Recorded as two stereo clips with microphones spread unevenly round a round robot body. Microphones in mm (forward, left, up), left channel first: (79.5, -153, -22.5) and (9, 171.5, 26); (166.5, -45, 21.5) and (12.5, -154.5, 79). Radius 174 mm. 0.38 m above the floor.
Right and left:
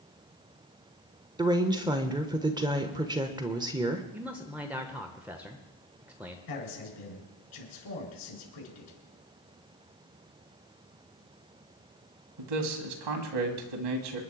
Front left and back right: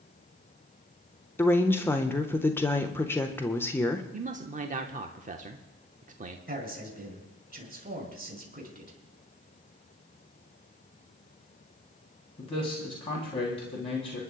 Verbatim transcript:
The rangefinder for the giant projector was here. You mustn't mind our talk, Professor. Explain. Paris has been transformed since you quitted it. This is contrary to the nature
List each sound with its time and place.
1.4 s a woman speaking: 20° left, 0.9 m
4.1 s a man speaking: 155° right, 0.9 m
6.5 s a man speaking: 100° right, 5 m
12.4 s a man speaking: 95° left, 2.5 m